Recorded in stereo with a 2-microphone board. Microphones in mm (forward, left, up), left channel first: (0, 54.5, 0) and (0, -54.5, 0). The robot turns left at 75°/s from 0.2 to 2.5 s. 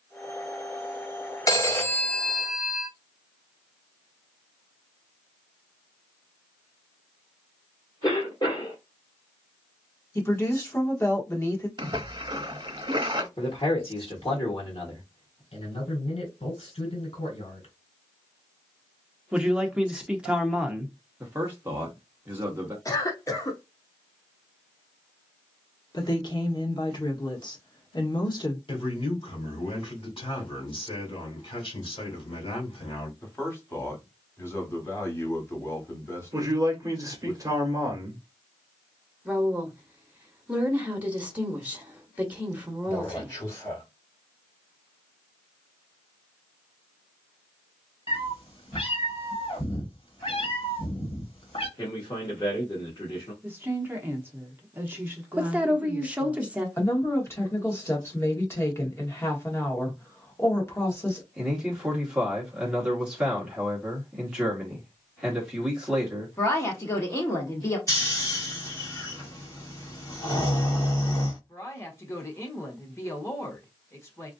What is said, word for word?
He produced from a belt beneath it, where the pirates used to plunder one another. In another minute, both stood in the courtyard. Would you like me to speak to Armand? The first thought is of the... But they came in by driblets, and most of... Every newcomer who entered the tavern said on catching sight of Madame Thénard, the first thought is of the value of the wealth invested. Would you like me to speak to Armand? Raoul, learn how to distinguish the king from royalty. Can we find a better than the traditional? The stranger answered, as she should... What's that over your shoulder, Seth? A number of technical steps may be taken in half an hour, or a process... In eighteen forty-five, another was found, however, in Germany. And a few weeks later... For I have to go to England and be a... For I have to go to England and be a lord. Explain...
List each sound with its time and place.
1.5 s a phone ringing: 70° left, 0.6 m; by 2.9 s 10° right, 0.6 m
8.0 s a cough: 40° left (ahead or behind), 1.8 m
10.2 s a woman speaking: 25° left (ahead or behind), 1.0 m
11.8 s a splash: 45° right (ahead or behind), 0.7 m
13.4 s a man speaking: 50° left (ahead or behind), 1.2 m
15.5 s a man speaking: 65° left (ahead or behind), 1.7 m
19.3 s a man speaking: 10° right (ahead or behind), 0.6 m
21.2 s a man speaking: 20° right (ahead or behind), 0.9 m
22.9 s a cough: 30° left (ahead or behind), 0.9 m
25.9 s a woman speaking: 40° left (ahead or behind), 1.0 m
28.7 s a man speaking: 55° left (ahead or behind), 1.6 m
33.2 s a man speaking: 20° left (ahead or behind), 1.4 m
36.3 s a man speaking: 30° right (ahead or behind), 1.3 m
39.2 s a woman speaking: 15° right (ahead or behind), 1.0 m
42.9 s a man speaking: 25° left (ahead or behind), 1.8 m
48.1 s a cat meowing: 55° left (ahead or behind), 1.2 m
51.8 s a man speaking: 35° left (ahead or behind), 1.1 m
53.4 s a woman speaking: 20° right (ahead or behind), 0.9 m
55.4 s a woman speaking: 15° right (ahead or behind), 0.7 m
56.8 s a woman speaking: 25° left (ahead or behind), 1.2 m
61.4 s a man speaking: 10° right (ahead or behind), 1.2 m
66.4 s a woman speaking: 25° left (ahead or behind), 1.1 m
67.9 s snoring: 30° left (ahead or behind), 1.3 m
71.5 s a woman speaking: 25° left (ahead or behind), 1.1 m